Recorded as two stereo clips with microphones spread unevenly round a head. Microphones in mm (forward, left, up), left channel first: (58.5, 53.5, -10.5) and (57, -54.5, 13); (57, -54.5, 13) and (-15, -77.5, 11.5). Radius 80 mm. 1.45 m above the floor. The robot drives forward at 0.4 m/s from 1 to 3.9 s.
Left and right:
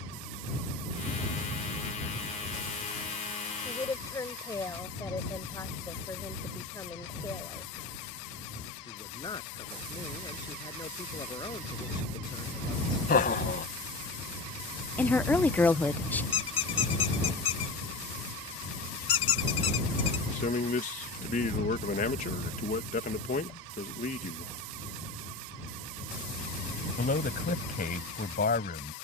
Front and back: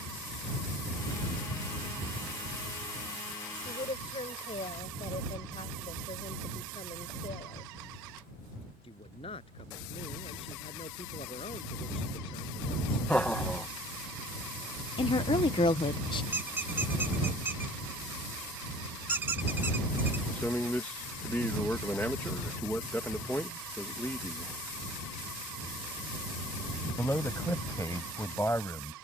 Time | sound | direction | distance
3.6 | a woman speaking | 25° left | ?
8.8 | a man speaking | 35° left | ?
13.1 | laughter | 100° left | ?
15.0 | a woman speaking | 10° left | ?
16.3 | a squeak | 130° left | ?
20.3 | a man speaking | 100° left | ?
27.0 | a man speaking | 95° left | ?